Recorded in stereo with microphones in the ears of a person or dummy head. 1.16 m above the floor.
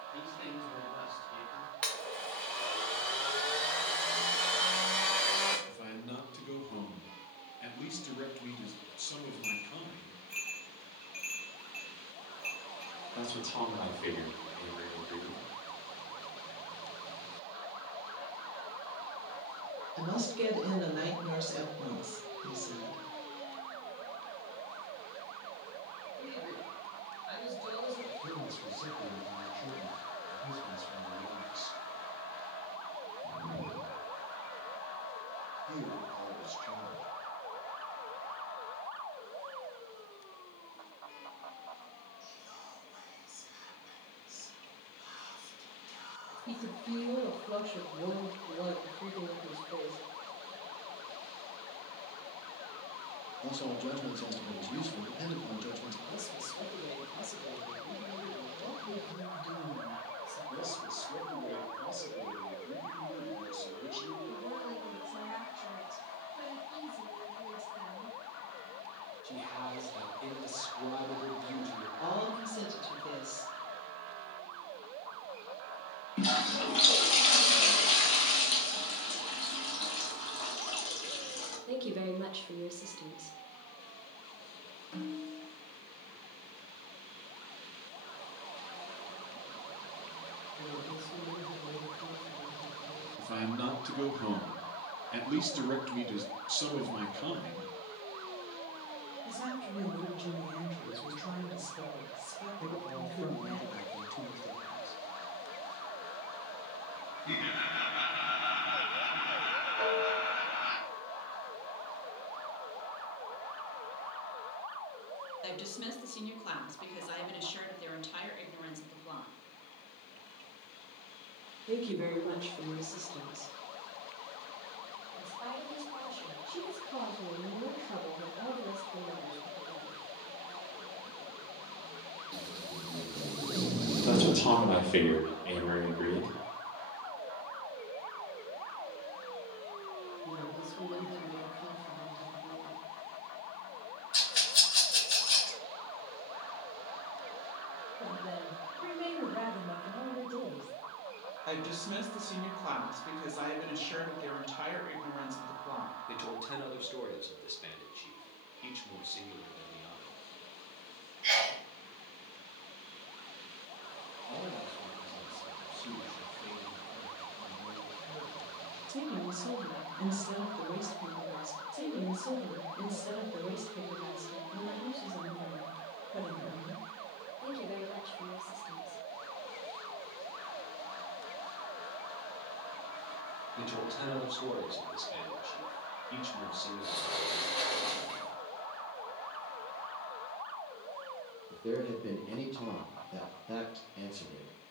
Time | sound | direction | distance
0.1 | a man speaking | 15° left (ahead or behind) | 1.4 m
1.8 | a blender | centre (ahead or behind) | 0.6 m
5.7 | a man speaking | 45° left (ahead or behind) | 0.7 m
9.4 | a bell | centre (ahead or behind) | 0.8 m
13.2 | a man speaking | 60° left (ahead or behind) | 1.1 m
20.0 | a woman speaking | 55° right (ahead or behind) | 0.7 m
26.2 | a man speaking | 85° right | 1.6 m
28.2 | a man speaking | 45° right (ahead or behind) | 1.5 m
33.2 | a whoosh | 70° left (ahead or behind) | 1.4 m
35.7 | a man speaking | 80° right | 0.6 m
42.2 | whispering | 75° left (ahead or behind) | 1.7 m
46.5 | a woman speaking | 15° right (ahead or behind) | 0.9 m
53.4 | a man speaking | 30° left (ahead or behind) | 0.7 m
56.1 | a man speaking | 60° left (ahead or behind) | 0.8 m
58.6 | a man speaking | 85° left | 2.0 m
60.5 | a man speaking | 35° left (ahead or behind) | 2 m
64.3 | a woman speaking | 65° right (ahead or behind) | 1.5 m
69.2 | a man speaking | 80° left | 1.5 m
72.0 | a woman speaking | 35° left (ahead or behind) | 1.2 m
76.2 | a toilet flushing | 30° left (ahead or behind) | 0.5 m
81.7 | a woman speaking | 40° right (ahead or behind) | 0.7 m
84.9 | a snare drum | 55° left (ahead or behind) | 1.7 m
90.6 | a woman speaking | 45° left (ahead or behind) | 2.5 m
93.2 | a man speaking | 45° right (ahead or behind) | 0.5 m
99.2 | a woman speaking | 5° right (ahead or behind) | 1.4 m
102.6 | a man speaking | 15° left (ahead or behind) | 0.6 m
107.2 | laughter | 70° left (ahead or behind) | 1.1 m
109.8 | a piano | 15° right (ahead or behind) | 1.4 m
115.4 | a woman speaking | 30° left (ahead or behind) | 0.8 m
121.7 | a woman speaking | 55° right (ahead or behind) | 1.3 m
125.1 | a woman speaking | 20° right (ahead or behind) | 1.9 m
126.5 | a woman speaking | 50° right (ahead or behind) | 0.6 m
132.3 | tape being pulled | 20° right (ahead or behind) | 0.6 m
134.1 | a man speaking | 40° left (ahead or behind) | 0.8 m
140.2 | a woman speaking | 75° left (ahead or behind) | 2 m
144.1 | a rattle | 65° left (ahead or behind) | 1.9 m
148.0 | a woman speaking | 15° right (ahead or behind) | 1.5 m
151.5 | a woman speaking | 20° right (ahead or behind) | 0.7 m
156.1 | a man speaking | 10° left (ahead or behind) | 0.8 m
161.2 | a sneeze | 70° right (ahead or behind) | 1.5 m
164.3 | a man speaking | 45° left (ahead or behind) | 1.0 m
168.9 | a woman speaking | 45° right (ahead or behind) | 0.6 m
171.7 | a woman speaking | 5° right (ahead or behind) | 1.3 m
177.4 | a woman speaking | 25° left (ahead or behind) | 0.9 m
183.6 | a man speaking | 20° left (ahead or behind) | 1.5 m
186.8 | a sliding door | 25° left (ahead or behind) | 1.1 m
191.5 | a man speaking | 5° right (ahead or behind) | 0.5 m